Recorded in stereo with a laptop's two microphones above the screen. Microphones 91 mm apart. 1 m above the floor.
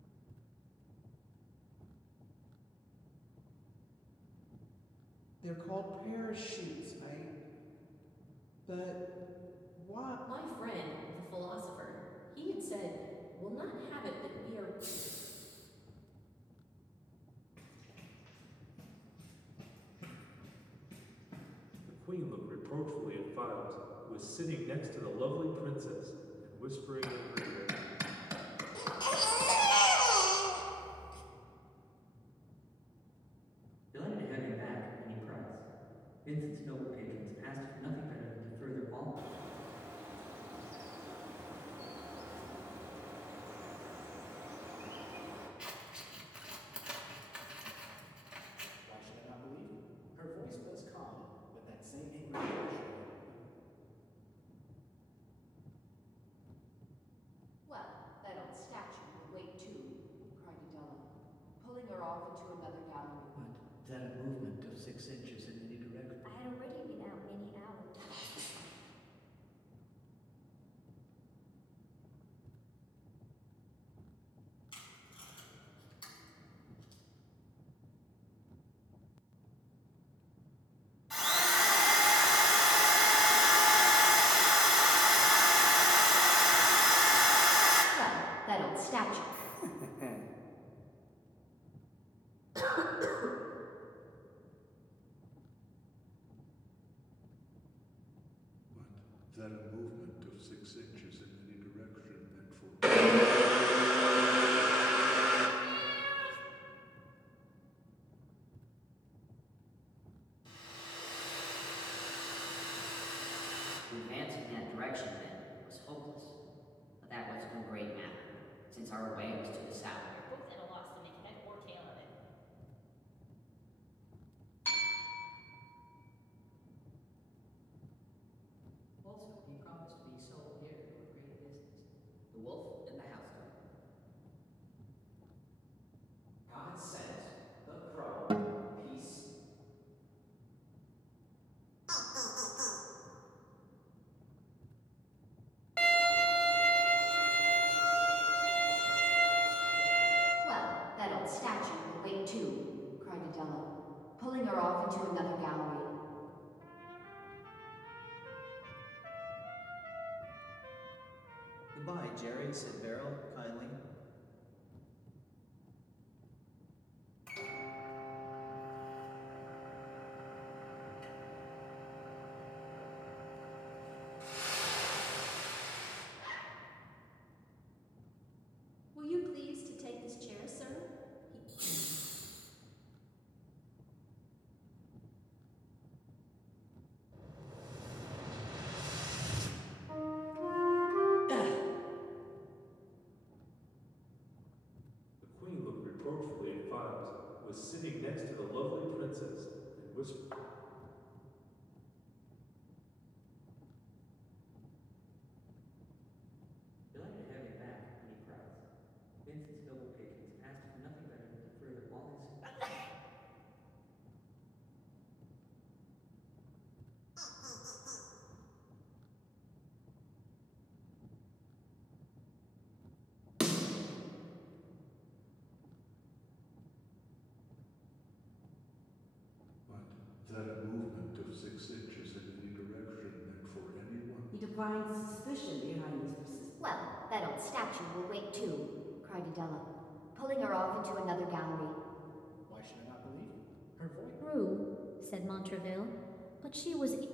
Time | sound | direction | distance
5.4 | a woman speaking | 70° left (ahead or behind) | 1.1 m
10.3 | a man speaking | 65° left (ahead or behind) | 1.7 m
14.8 | laughter | 25° left (ahead or behind) | 2.0 m
17.6 | running footsteps | 15° left (ahead or behind) | 2.5 m
21.9 | a man speaking | 20° right (ahead or behind) | 1.5 m
27.0 | a clap | 35° right (ahead or behind) | 1.8 m
28.8 | a baby crying | 55° left (ahead or behind) | 0.7 m
33.9 | a man speaking | 30° left (ahead or behind) | 2.5 m
39.2 | a bird | 30° right (ahead or behind) | 1.0 m
45.6 | scissors | 10° right (ahead or behind) | 0.7 m
48.9 | a man speaking | 70° left (ahead or behind) | 2.5 m
52.3 | hammering | 60° left (ahead or behind) | 2.5 m
57.7 | a woman speaking | 60° left (ahead or behind) | 2 m
63.4 | a man speaking | 10° left (ahead or behind) | 1.3 m
66.2 | a woman speaking | 25° left (ahead or behind) | 2.5 m
67.9 | a sneeze | 40° right (ahead or behind) | 0.6 m
74.7 | tape being pulled | 65° left (ahead or behind) | 1.9 m
81.1 | a drill | centre (ahead or behind) | 1.9 m
87.9 | a woman speaking | 20° left (ahead or behind) | 0.9 m
89.3 | laughter | 15° left (ahead or behind) | 0.7 m
92.5 | a cough | 40° right (ahead or behind) | 0.8 m
98.7 | a man speaking | 5° left (ahead or behind) | 1.6 m
102.8 | a blender | centre (ahead or behind) | 1.3 m
105.6 | a cat meowing | 55° right (ahead or behind) | 0.8 m
110.5 | a hair dryer | 60° left (ahead or behind) | 1.3 m
113.9 | a man speaking | 15° left (ahead or behind) | 1.8 m
120.1 | a woman speaking | 80° left | 1.4 m
124.7 | a bell | 25° left (ahead or behind) | 2 m
129.0 | a man speaking | 35° left (ahead or behind) | 3 m
132.3 | a man speaking | 5° left (ahead or behind) | 1.7 m
136.5 | a man speaking | 70° left (ahead or behind) | 3 m
138.3 | a guitar | 70° right (ahead or behind) | 0.5 m
141.9 | laughter | 10° right (ahead or behind) | 1.1 m
145.8 | a violin | 10° left (ahead or behind) | 0.9 m
150.4 | a woman speaking | 40° left (ahead or behind) | 1.7 m
156.6 | a trumpet | 45° right (ahead or behind) | 1.2 m
161.8 | a man speaking | 30° left (ahead or behind) | 1.2 m
167.3 | a microwave | 15° left (ahead or behind) | 1.9 m
174.2 | a splash | 30° left (ahead or behind) | 2.5 m
176.2 | a zipper | 45° left (ahead or behind) | 0.8 m
178.9 | a woman speaking | 20° left (ahead or behind) | 1.8 m
181.5 | laughter | 65° right (ahead or behind) | 0.6 m
187.1 | an explosion | 50° right (ahead or behind) | 0.9 m
189.9 | a flute | 25° right (ahead or behind) | 0.9 m
191.3 | a gasp | 15° left (ahead or behind) | 0.8 m
195.2 | a man speaking | 60° left (ahead or behind) | 2.5 m
200.3 | a thud | 25° left (ahead or behind) | 2 m
206.9 | a man speaking | 25° left (ahead or behind) | 3 m
212.4 | a sneeze | centre (ahead or behind) | 0.9 m
217.2 | laughter | 40° left (ahead or behind) | 1.3 m
223.4 | a snare drum | 10° right (ahead or behind) | 0.7 m
229.7 | a man speaking | 80° left | 2.5 m
234.3 | a woman speaking | 30° left (ahead or behind) | 0.9 m
236.6 | a woman speaking | 15° right (ahead or behind) | 0.8 m
242.5 | a man speaking | 50° left (ahead or behind) | 1.1 m
244.2 | a woman speaking | 15° left (ahead or behind) | 0.6 m